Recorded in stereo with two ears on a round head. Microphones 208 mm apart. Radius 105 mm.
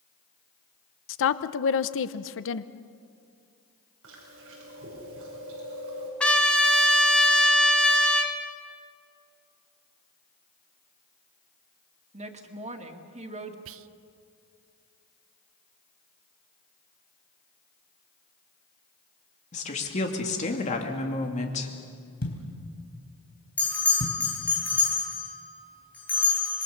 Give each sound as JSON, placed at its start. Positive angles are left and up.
{"t": 1.1, "sound": "a woman speaking", "side_deg": 60, "distance_m": 0.9}
{"t": 4.0, "sound": "chewing", "side_deg": -55, "distance_m": 6.0}
{"t": 6.2, "sound": "a trumpet", "side_deg": 5, "distance_m": 1.8}
{"t": 12.1, "sound": "a woman speaking", "side_deg": -30, "distance_m": 2.0}
{"t": 13.7, "sound": "whispering", "side_deg": -60, "distance_m": 0.6}
{"t": 19.5, "sound": "a woman speaking", "side_deg": 30, "distance_m": 2.5}
{"t": 22.2, "sound": "a thud", "side_deg": 40, "distance_m": 3.5}
{"t": 23.6, "sound": "a bell", "side_deg": 5, "distance_m": 10.0}